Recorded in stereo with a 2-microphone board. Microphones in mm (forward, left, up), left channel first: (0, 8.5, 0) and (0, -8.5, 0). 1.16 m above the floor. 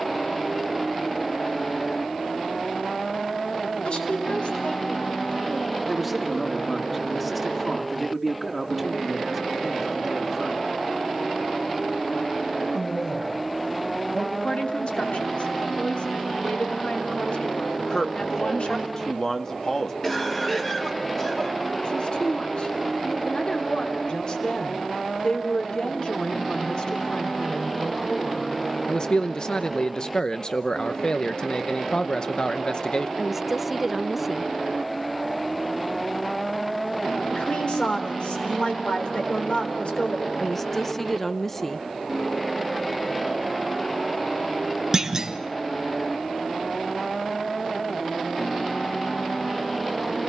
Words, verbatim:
They were sitting alone at lunch, and the sister thought that it would be a good opportunity to ask a friend from daily fun. According to instructions, policemen waited behind the closed door. Kirk, at the one shop. She wants apology. It was too much. Another war. Just then, they were again joined by Mister Franklin and Bill. I was feeling decidedly discouraged over our failure to make any progress with our investigation. I was still seated on Missy. The Queen saw this, and likewise that your love was over there. I was still seated on Missy.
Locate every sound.
3.9 s a woman speaking: 70° left (ahead or behind), 3.5 m; by 5.8 s 65° left (ahead or behind), 6 m
5.9 s a man speaking: 5° left (ahead or behind), 2.5 m
12.6 s a man speaking: 50° left (ahead or behind), 8 m
14.3 s a woman speaking: 85° left, 3 m
17.8 s a man speaking: 40° left (ahead or behind), 2 m
20.0 s a cough: 25° left (ahead or behind), 4.5 m
21.8 s a woman speaking: 55° left (ahead or behind), 2.5 m
24.1 s a woman speaking: 45° left (ahead or behind), 3 m
28.9 s a man speaking: 55° left (ahead or behind), 0.8 m
33.2 s a woman speaking: 15° right (ahead or behind), 0.5 m
37.3 s a woman speaking: 80° left, 4 m
40.4 s a woman speaking: 20° left (ahead or behind), 0.9 m
44.9 s a clunk: 30° right (ahead or behind), 1.2 m